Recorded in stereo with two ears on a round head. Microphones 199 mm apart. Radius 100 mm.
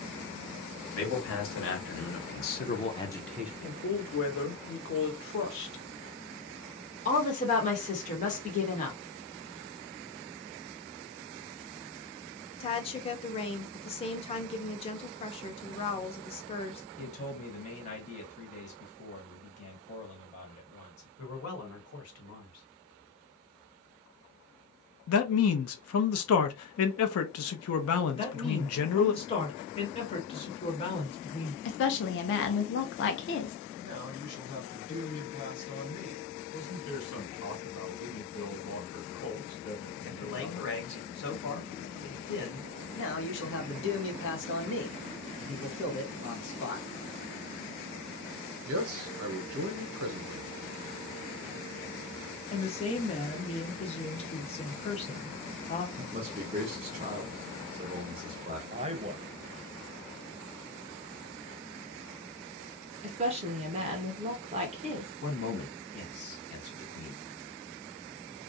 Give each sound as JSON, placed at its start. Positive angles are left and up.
{"t": 0.9, "sound": "a man speaking", "side_deg": 70, "distance_m": 1.3}
{"t": 3.6, "sound": "a woman speaking", "side_deg": 60, "distance_m": 0.9}
{"t": 7.0, "sound": "a woman speaking", "side_deg": 35, "distance_m": 0.9}
{"t": 12.6, "sound": "a woman speaking", "side_deg": 25, "distance_m": 0.6}
{"t": 17.0, "sound": "a man speaking", "side_deg": 30, "distance_m": 1.1}
{"t": 21.2, "sound": "a man speaking", "side_deg": 75, "distance_m": 1.4}
{"t": 25.1, "sound": "a man speaking", "side_deg": 70, "distance_m": 0.6}
{"t": 28.1, "sound": "a man speaking", "side_deg": 25, "distance_m": 1.0}
{"t": 31.6, "sound": "a woman speaking", "side_deg": 55, "distance_m": 0.6}
{"t": 33.8, "sound": "a man speaking", "side_deg": 85, "distance_m": 1.4}
{"t": 36.5, "sound": "a man speaking", "side_deg": 75, "distance_m": 1.4}
{"t": 40.0, "sound": "a man speaking", "side_deg": 55, "distance_m": 1.1}
{"t": 43.0, "sound": "a man speaking", "side_deg": 55, "distance_m": 0.9}
{"t": 48.7, "sound": "a man speaking", "side_deg": -65, "distance_m": 0.8}
{"t": 52.5, "sound": "a woman speaking", "side_deg": 25, "distance_m": 0.8}
{"t": 56.0, "sound": "a man speaking", "side_deg": -30, "distance_m": 0.7}
{"t": 58.7, "sound": "a man speaking", "side_deg": -25, "distance_m": 0.5}
{"t": 63.0, "sound": "a woman speaking", "side_deg": -30, "distance_m": 0.5}
{"t": 65.2, "sound": "a man speaking", "side_deg": 75, "distance_m": 1.5}